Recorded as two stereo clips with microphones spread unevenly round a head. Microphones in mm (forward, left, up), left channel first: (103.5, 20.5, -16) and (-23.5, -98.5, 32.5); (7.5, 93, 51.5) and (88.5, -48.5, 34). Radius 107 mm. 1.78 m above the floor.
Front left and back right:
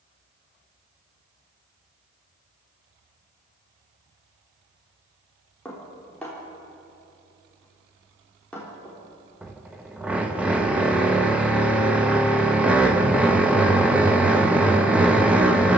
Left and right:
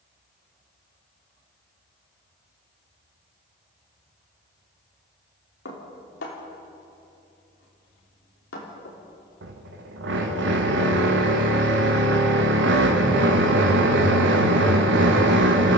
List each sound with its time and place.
5.7 s dishes clattering: 135° left, 3.5 m
9.4 s a drill: 60° right, 2.0 m